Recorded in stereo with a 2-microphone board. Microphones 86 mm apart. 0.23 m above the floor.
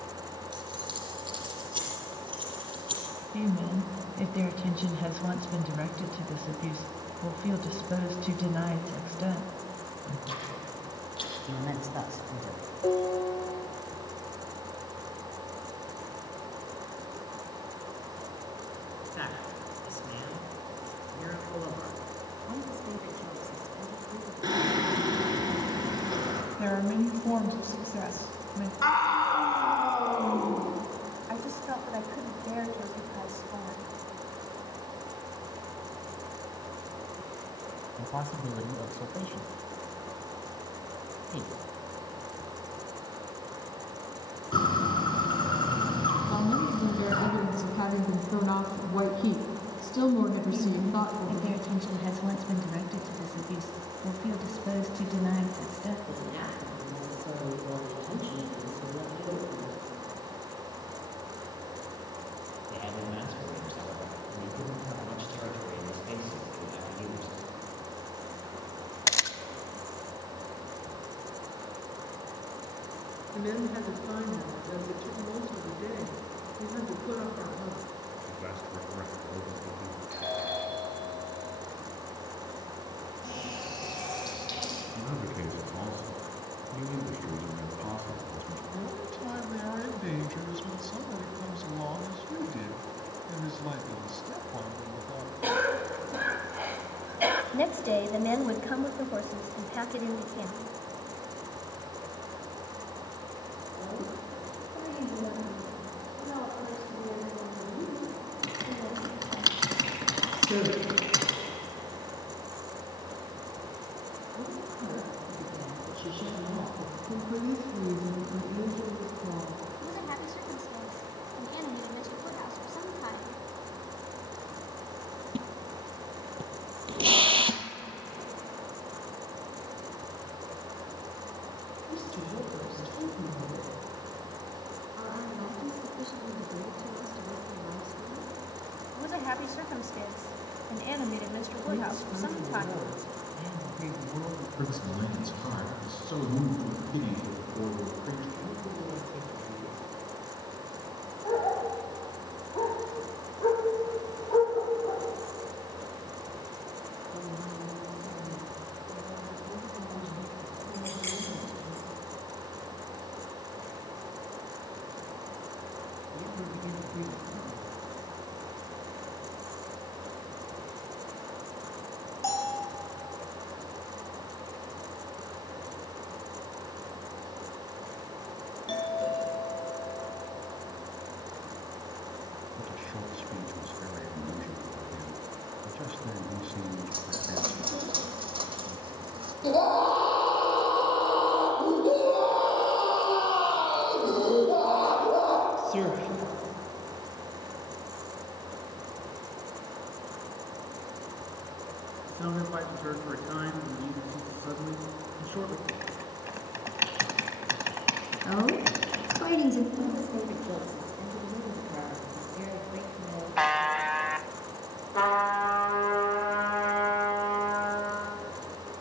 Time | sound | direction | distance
0.5 | keys jangling | 60° right (ahead or behind) | 3 m
3.3 | a woman speaking | 20° right (ahead or behind) | 1.0 m
10.0 | ticking | 70° left (ahead or behind) | 6.5 m
11.5 | a man speaking | 30° right (ahead or behind) | 1.5 m
12.8 | a piano | 60° left (ahead or behind) | 1.3 m
19.0 | a man speaking | 25° left (ahead or behind) | 3 m
22.5 | a woman speaking | 30° right (ahead or behind) | 1.9 m
24.4 | singing | 50° right (ahead or behind) | 3.5 m
26.6 | a woman speaking | 25° left (ahead or behind) | 1.7 m
28.8 | a scream | 45° left (ahead or behind) | 3.5 m
31.3 | a woman speaking | 30° right (ahead or behind) | 1.3 m
38.0 | a man speaking | 20° left (ahead or behind) | 1.1 m
44.5 | a bird | 60° left (ahead or behind) | 3.5 m
46.3 | a woman speaking | 55° left (ahead or behind) | 2.0 m
50.5 | a woman speaking | centre (ahead or behind) | 1.4 m
56.1 | a woman speaking | 25° right (ahead or behind) | 7.5 m
62.7 | a man speaking | 20° left (ahead or behind) | 6.5 m
69.1 | a camera shutter | 40° left (ahead or behind) | 0.6 m
73.3 | a woman speaking | 10° left (ahead or behind) | 3.5 m
78.3 | a man speaking | 5° right (ahead or behind) | 3 m
80.1 | a doorbell | 20° right (ahead or behind) | 5.5 m
83.2 | a running tap | 50° left (ahead or behind) | 6 m
85.0 | a man speaking | 25° right (ahead or behind) | 2 m
88.7 | a man speaking | 5° left (ahead or behind) | 1.1 m
95.4 | a cough | 20° right (ahead or behind) | 1.0 m
97.5 | a woman speaking | 25° left (ahead or behind) | 1.0 m
103.7 | a woman speaking | 80° left | 8.5 m
108.4 | writing | 45° right (ahead or behind) | 1.8 m
110.3 | a woman speaking | 40° right (ahead or behind) | 4 m
114.3 | a woman speaking | 65° right (ahead or behind) | 3.5 m
117.1 | a woman speaking | 45° right (ahead or behind) | 2.5 m
119.8 | a woman speaking | 45° left (ahead or behind) | 1.5 m
125.3 | a splash | 85° right | 1.0 m
131.9 | a woman speaking | 80° left | 7.5 m
135.0 | a woman speaking | 60° right (ahead or behind) | 3 m
138.9 | a woman speaking | 35° left (ahead or behind) | 1.1 m
141.7 | a woman speaking | 15° right (ahead or behind) | 1.2 m
144.6 | a man speaking | 60° left (ahead or behind) | 3.5 m
148.4 | a man speaking | 15° left (ahead or behind) | 4.5 m
151.2 | a dog barking | 75° left (ahead or behind) | 4.5 m
157.1 | a woman speaking | 60° left (ahead or behind) | 6 m
160.7 | keys jangling | 25° left (ahead or behind) | 3.5 m
166.1 | a man speaking | 40° right (ahead or behind) | 2.5 m
172.2 | a bell | 35° left (ahead or behind) | 3.5 m
178.7 | a doorbell | 65° left (ahead or behind) | 4 m
182.6 | a man speaking | 10° right (ahead or behind) | 1.7 m
186.9 | a dropped coin | 85° right | 1.3 m
189.4 | a scream | 65° left (ahead or behind) | 5.5 m
195.6 | a woman speaking | centre (ahead or behind) | 4.5 m
202.1 | a man speaking | 25° right (ahead or behind) | 2.5 m
205.7 | writing | 30° right (ahead or behind) | 0.8 m
208.2 | a woman speaking | 40° left (ahead or behind) | 2.5 m
209.8 | a woman speaking | 25° right (ahead or behind) | 4 m
213.4 | a buzzer | 5° right (ahead or behind) | 0.5 m
214.9 | a trumpet | 45° left (ahead or behind) | 6.5 m